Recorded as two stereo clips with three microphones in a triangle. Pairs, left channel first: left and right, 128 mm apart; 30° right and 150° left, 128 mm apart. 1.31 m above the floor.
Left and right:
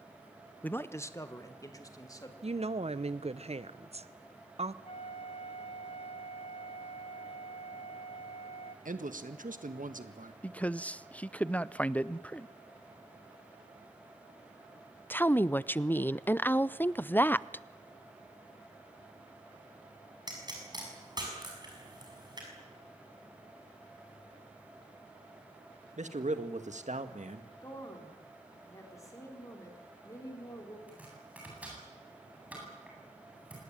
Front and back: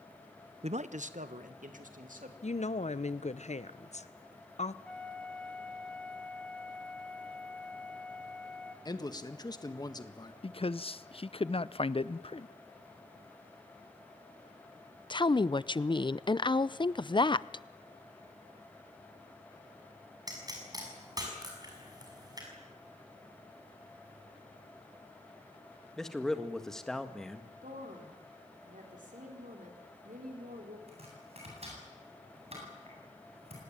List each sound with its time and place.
0.6 s a man speaking: 165° left, 0.7 m; by 2.3 s 150° left, 3 m
2.4 s a woman speaking: 55° right, 0.9 m
4.8 s a flute: 50° left, 4 m
8.8 s a man speaking: 90° right, 1.5 m
10.4 s a man speaking: 10° left, 0.7 m
15.1 s a woman speaking: 15° left, 0.5 m
20.3 s a pop: 150° right, 6.5 m
26.0 s a man speaking: 115° right, 1.8 m
27.6 s a woman speaking: 155° left, 4 m
30.9 s chopping: 170° right, 8.5 m